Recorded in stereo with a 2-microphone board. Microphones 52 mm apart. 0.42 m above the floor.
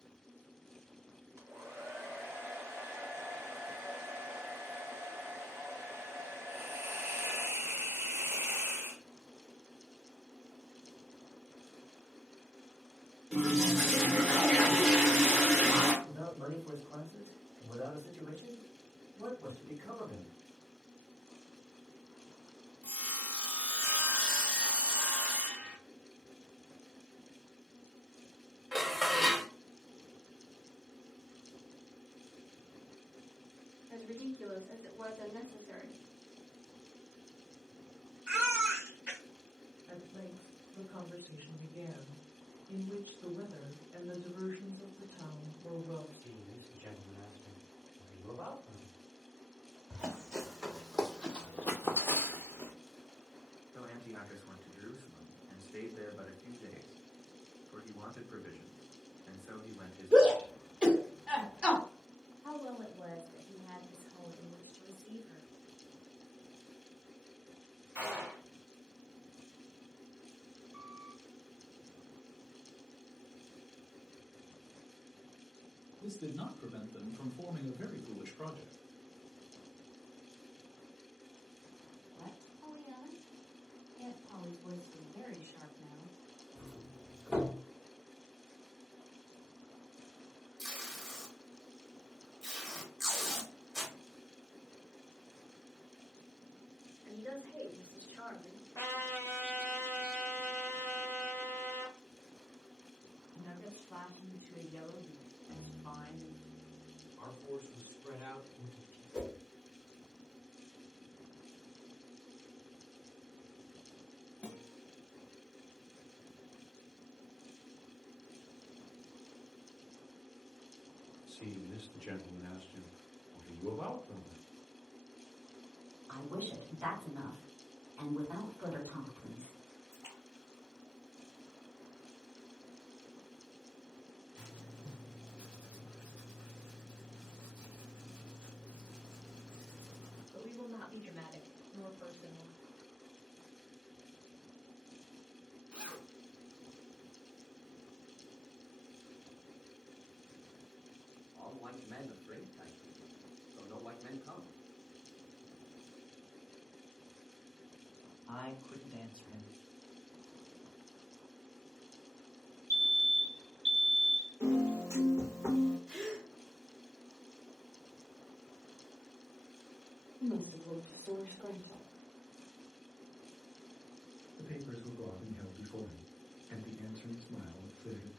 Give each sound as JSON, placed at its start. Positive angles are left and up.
{"t": 1.4, "sound": "a hair dryer", "side_deg": -65, "distance_m": 1.3}
{"t": 6.5, "sound": "a hiss", "side_deg": -60, "distance_m": 0.5}
{"t": 13.3, "sound": "a toilet flushing", "side_deg": -5, "distance_m": 1.2}
{"t": 16.0, "sound": "a man speaking", "side_deg": -50, "distance_m": 1.9}
{"t": 22.8, "sound": "sawing", "side_deg": -30, "distance_m": 1.0}
{"t": 28.7, "sound": "dishes clattering", "side_deg": 0, "distance_m": 0.5}
{"t": 33.9, "sound": "a woman speaking", "side_deg": -35, "distance_m": 1.8}
{"t": 38.3, "sound": "a baby crying", "side_deg": -20, "distance_m": 1.2}
{"t": 39.9, "sound": "a woman speaking", "side_deg": -50, "distance_m": 2.0}
{"t": 46.1, "sound": "a man speaking", "side_deg": -45, "distance_m": 1.9}
{"t": 49.9, "sound": "running footsteps", "side_deg": -15, "distance_m": 1.1}
{"t": 53.7, "sound": "a man speaking", "side_deg": 0, "distance_m": 0.8}
{"t": 60.1, "sound": "a shout", "side_deg": -20, "distance_m": 0.8}
{"t": 62.4, "sound": "a woman speaking", "side_deg": -40, "distance_m": 1.1}
{"t": 68.0, "sound": "a gunshot", "side_deg": -45, "distance_m": 1.9}
{"t": 70.7, "sound": "a squeak", "side_deg": -15, "distance_m": 1.0}
{"t": 76.0, "sound": "a man speaking", "side_deg": -5, "distance_m": 0.8}
{"t": 82.1, "sound": "a woman speaking", "side_deg": -30, "distance_m": 1.7}
{"t": 86.5, "sound": "a doorbell", "side_deg": 10, "distance_m": 1.6}
{"t": 90.6, "sound": "tape being pulled", "side_deg": -5, "distance_m": 1.1}
{"t": 97.0, "sound": "a woman speaking", "side_deg": -30, "distance_m": 1.4}
{"t": 98.8, "sound": "a trumpet", "side_deg": 55, "distance_m": 1.0}
{"t": 103.3, "sound": "a woman speaking", "side_deg": 30, "distance_m": 1.2}
{"t": 105.5, "sound": "a piano", "side_deg": -30, "distance_m": 0.9}
{"t": 107.2, "sound": "a man speaking", "side_deg": -50, "distance_m": 1.8}
{"t": 109.1, "sound": "a whoosh", "side_deg": 0, "distance_m": 1.5}
{"t": 114.4, "sound": "a guitar", "side_deg": 20, "distance_m": 0.6}
{"t": 121.3, "sound": "a man speaking", "side_deg": 5, "distance_m": 0.8}
{"t": 126.1, "sound": "a woman speaking", "side_deg": -30, "distance_m": 1.6}
{"t": 129.9, "sound": "a splash", "side_deg": -70, "distance_m": 1.3}
{"t": 134.4, "sound": "writing", "side_deg": -30, "distance_m": 1.7}
{"t": 140.3, "sound": "a woman speaking", "side_deg": -25, "distance_m": 1.1}
{"t": 145.7, "sound": "a zipper", "side_deg": -20, "distance_m": 0.6}
{"t": 151.3, "sound": "a man speaking", "side_deg": -10, "distance_m": 1.3}
{"t": 158.3, "sound": "a man speaking", "side_deg": 15, "distance_m": 1.0}
{"t": 162.7, "sound": "a fire alarm", "side_deg": 20, "distance_m": 2.0}
{"t": 164.4, "sound": "a piano", "side_deg": -75, "distance_m": 1.2}
{"t": 165.9, "sound": "a gasp", "side_deg": -5, "distance_m": 1.8}
{"t": 170.2, "sound": "a woman speaking", "side_deg": 20, "distance_m": 1.2}
{"t": 174.4, "sound": "a man speaking", "side_deg": -25, "distance_m": 1.0}